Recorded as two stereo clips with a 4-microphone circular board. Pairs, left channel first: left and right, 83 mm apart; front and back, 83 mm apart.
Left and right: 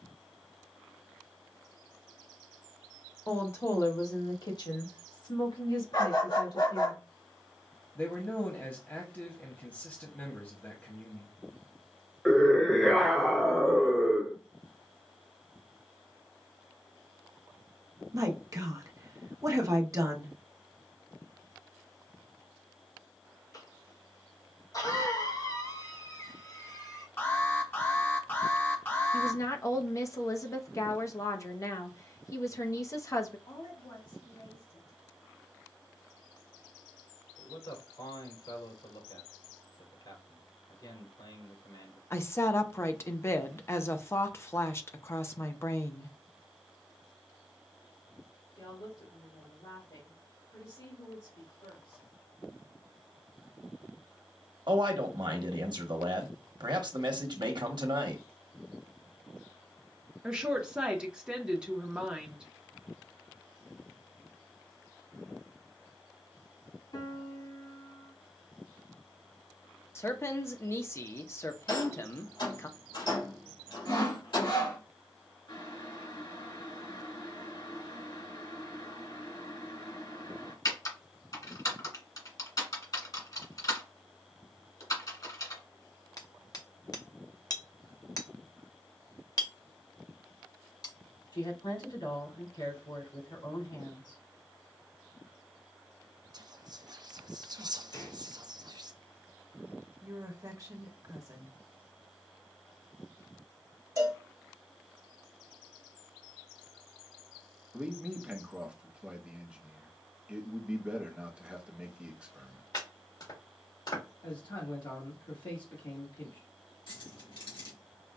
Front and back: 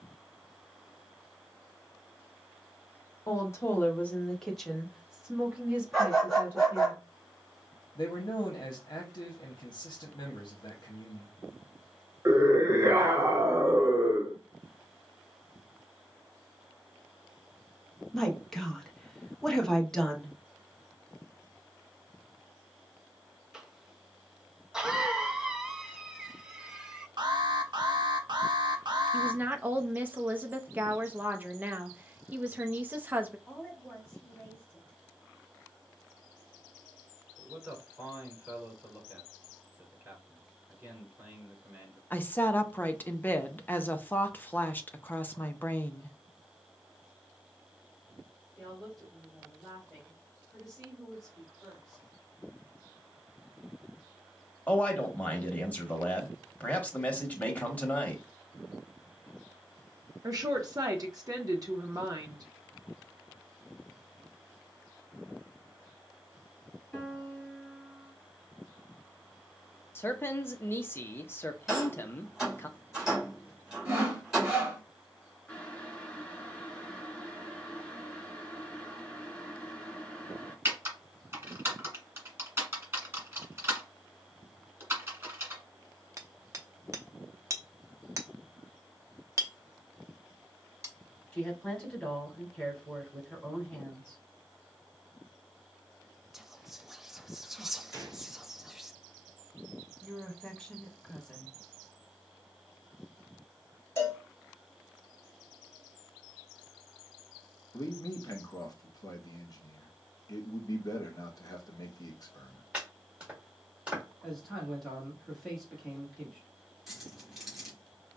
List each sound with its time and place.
3.3 s a woman speaking: 30° left, 0.9 m; by 6.9 s 115° left, 2 m
5.9 s a dog barking: 85° left, 2 m
8.0 s a man speaking: 25° left, 0.9 m
12.2 s a scream: 175° left, 1.2 m
18.1 s a woman speaking: 80° right, 0.8 m
23.5 s a cough: 100° left, 0.8 m
27.2 s an alarm: 155° left, 0.8 m
29.1 s a woman speaking: 120° left, 0.6 m
33.5 s a woman speaking: 80° left, 2.5 m
37.4 s a man speaking: 110° left, 3 m
42.1 s a woman speaking: 55° left, 0.6 m
48.6 s a woman speaking: 80° left, 2.5 m
54.7 s a man speaking: 70° right, 1.0 m
60.2 s a woman speaking: 165° right, 0.7 m
66.9 s a piano: 75° left, 3 m
70.0 s a man speaking: 50° left, 0.7 m
71.7 s a rattle: 95° left, 2.5 m
73.8 s sawing: 110° left, 2 m
75.5 s boiling: 75° left, 2.5 m
80.7 s typing on a keyboard: 120° left, 1.7 m
86.2 s hammering: 125° left, 0.7 m
91.3 s a woman speaking: 85° left, 3 m
96.3 s whispering: 95° right, 0.6 m
97.9 s a gunshot: 95° left, 2.5 m
100.0 s a woman speaking: 80° right, 1.2 m
104.0 s a cowbell: 50° right, 1.3 m
107.7 s a man speaking: 15° right, 1.0 m
112.7 s chopping: 105° left, 2.0 m
114.2 s a man speaking: 85° left, 1.3 m
116.9 s keys jangling: 90° left, 1.8 m